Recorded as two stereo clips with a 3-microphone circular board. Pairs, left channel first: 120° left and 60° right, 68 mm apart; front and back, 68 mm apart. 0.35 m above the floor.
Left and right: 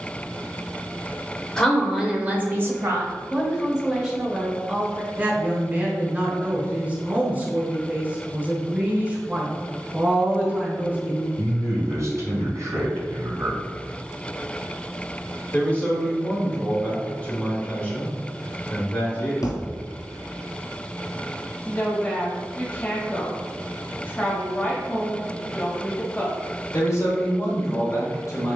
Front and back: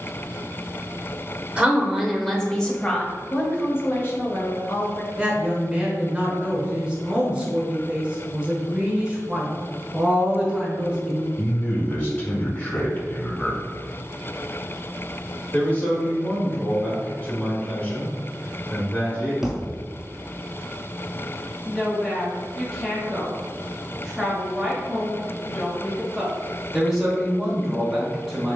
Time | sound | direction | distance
1.6 | a woman speaking | 175° left | 0.8 m
3.3 | a woman speaking | 15° left | 1.1 m
5.2 | a woman speaking | 115° right | 1.1 m
11.4 | a man speaking | 45° right | 1.8 m
15.5 | a man speaking | 60° left | 1.4 m
19.4 | a thud | 95° left | 0.8 m
21.6 | a woman speaking | 90° left | 1.2 m
26.7 | a man speaking | 105° left | 1.3 m